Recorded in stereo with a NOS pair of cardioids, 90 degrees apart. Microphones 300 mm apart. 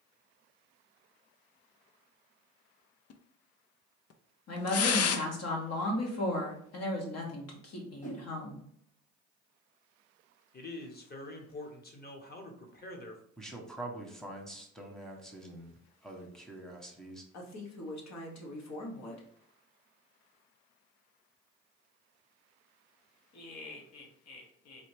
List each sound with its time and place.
3.1 s a splash: 55° left, 0.6 m
4.5 s a woman speaking: 60° left, 1.5 m
8.0 s a whoosh: 25° left, 1.4 m
10.5 s a man speaking: 30° left, 1.2 m
13.4 s a man speaking: straight ahead, 1.1 m
17.3 s a woman speaking: 65° left, 1.3 m
23.3 s laughter: 65° left, 1.3 m